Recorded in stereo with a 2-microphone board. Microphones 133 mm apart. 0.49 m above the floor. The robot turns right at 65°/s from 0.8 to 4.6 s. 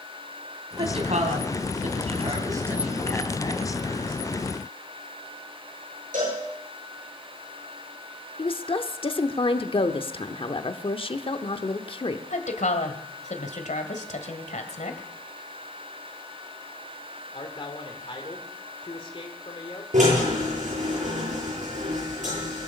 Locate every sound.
0.8 s a woman speaking: 140° right, 4 m; by 3.7 s 45° left, 4 m
6.1 s a cowbell: 80° right, 9.5 m
8.4 s a woman speaking: 45° left (ahead or behind), 0.9 m
12.3 s a woman speaking: 65° left (ahead or behind), 2.0 m
17.3 s a man speaking: 40° left (ahead or behind), 1.8 m
19.9 s a drill: 75° right (ahead or behind), 10 m